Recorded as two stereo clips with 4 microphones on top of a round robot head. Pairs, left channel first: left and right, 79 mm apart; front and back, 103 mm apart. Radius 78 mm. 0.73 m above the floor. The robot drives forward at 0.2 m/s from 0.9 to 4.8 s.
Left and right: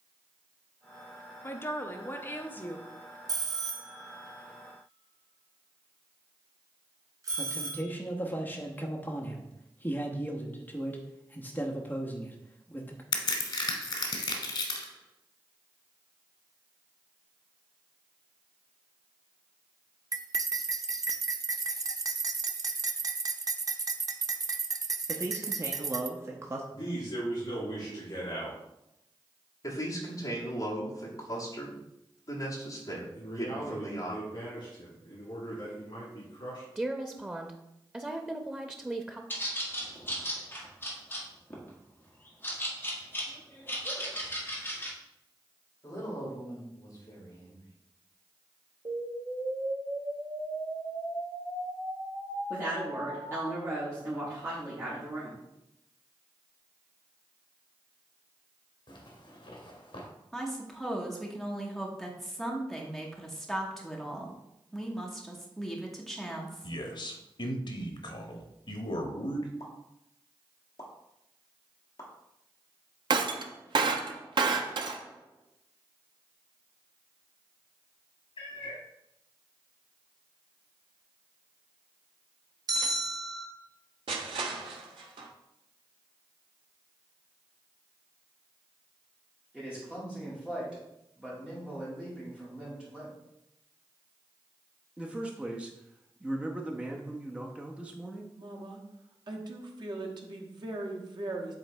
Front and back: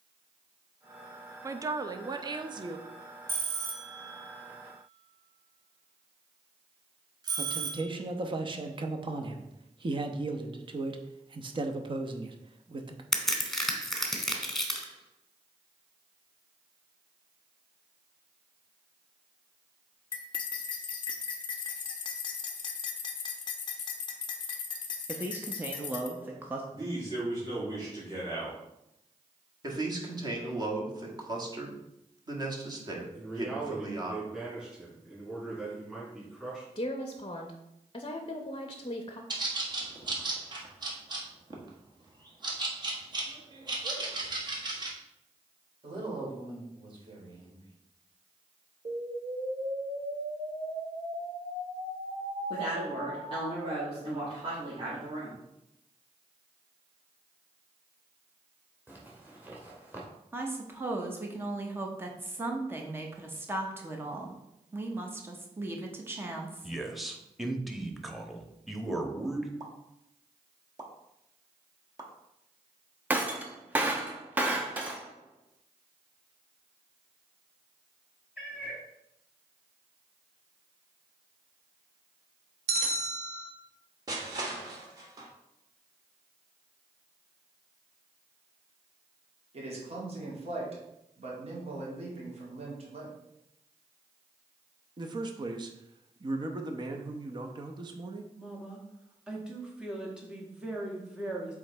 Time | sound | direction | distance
1.4 | a woman speaking | 135° left | 0.6 m
3.3 | a bell | 115° right | 0.9 m
7.4 | a man speaking | 155° left | 0.9 m
13.1 | a crack | 85° left | 1.0 m
20.1 | cutlery clinking | 50° right | 0.6 m
25.1 | a man speaking | 120° right | 0.6 m
26.7 | a man speaking | 135° left | 2.5 m
29.6 | a man speaking | 135° left | 1.7 m
33.1 | a man speaking | 100° left | 2.5 m
36.8 | a woman speaking | 20° right | 0.6 m
39.3 | a bird | 150° left | 1.5 m
45.8 | a woman speaking | 145° left | 2.5 m
48.9 | an explosion | 135° right | 1.9 m
52.5 | a woman speaking | 145° right | 1.7 m
58.9 | a zipper | 110° left | 1.7 m
60.3 | a woman speaking | straight behind | 0.9 m
66.6 | a man speaking | 90° left | 1.1 m
69.6 | a pop | 135° left | 1.2 m
73.1 | breaking glass | 105° right | 0.6 m
78.4 | a cat meowing | 100° left | 1.8 m
82.7 | a bell | 145° right | 1.2 m
84.1 | crushing | 115° right | 0.8 m
89.5 | a man speaking | 170° right | 1.9 m
95.0 | a man speaking | 160° right | 0.7 m
98.4 | a woman speaking | 100° right | 1.2 m